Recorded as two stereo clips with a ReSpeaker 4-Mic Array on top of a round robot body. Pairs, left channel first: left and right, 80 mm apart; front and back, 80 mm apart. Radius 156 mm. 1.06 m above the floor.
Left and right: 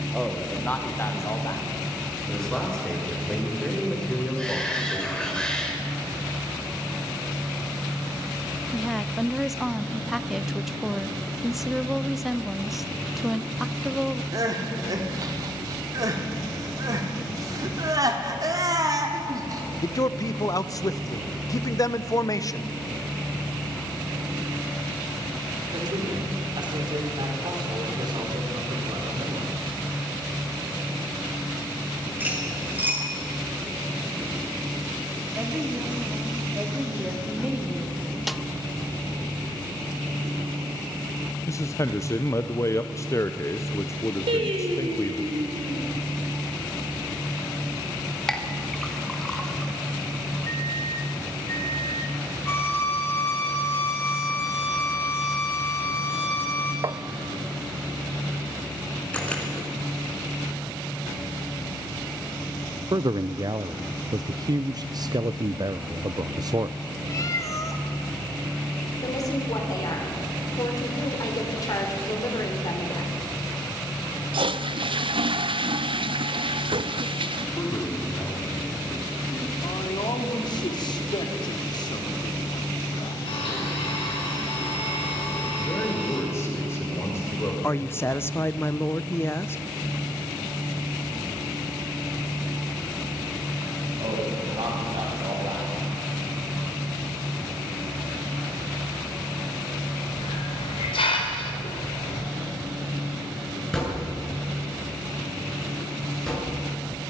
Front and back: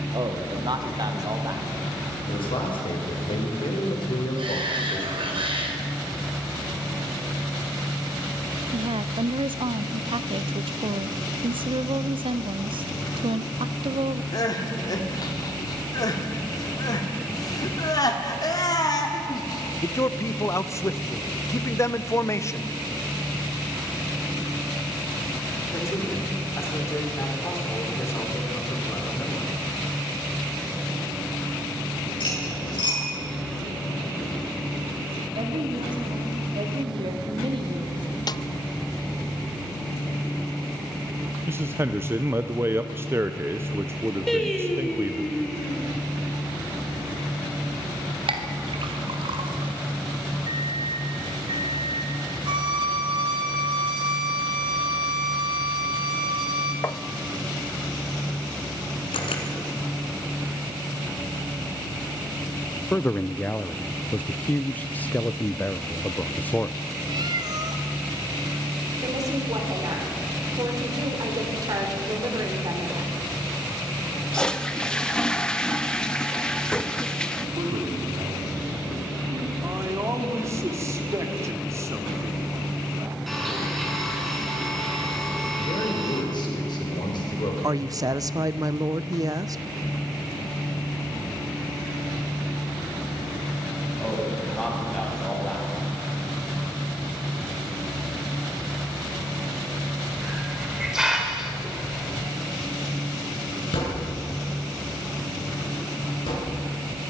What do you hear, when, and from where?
0.1 s a man speaking: straight behind, 1.4 m; by 1.7 s 135° left, 2.5 m
2.3 s a man speaking: 5° left, 5 m
4.4 s a shout: 170° left, 4.5 m
8.7 s a woman speaking: straight behind, 0.6 m
14.3 s crying: 45° right, 1.5 m
19.8 s a man speaking: 50° left, 0.9 m
25.7 s a man speaking: 60° right, 5 m
32.2 s cutlery clinking: 25° right, 9 m
35.4 s a woman speaking: 165° right, 2 m
38.3 s a snare drum: straight ahead, 0.7 m
41.5 s a man speaking: 130° left, 0.9 m
44.3 s singing: 85° right, 3 m
48.3 s a clink: 175° left, 1.7 m
50.5 s a microwave: 150° left, 3.5 m
52.5 s a violin: 155° left, 1.9 m
56.8 s tapping: 55° right, 0.6 m
59.1 s a camera shutter: 15° left, 2.5 m
62.9 s a man speaking: 65° right, 0.6 m
67.1 s a cat meowing: 140° left, 0.7 m
69.0 s a woman speaking: 135° left, 3.5 m
74.3 s a toilet flushing: 80° right, 0.5 m
77.6 s a man speaking: 150° left, 2.5 m
79.6 s a man speaking: 125° left, 2.5 m
83.3 s a blender: 90° left, 6 m
85.5 s a man speaking: 30° left, 5.5 m
87.6 s a woman speaking: 145° left, 0.7 m
94.0 s a man speaking: 80° right, 10 m
100.2 s a hiss: 95° left, 2.5 m
103.7 s a thud: 5° left, 8 m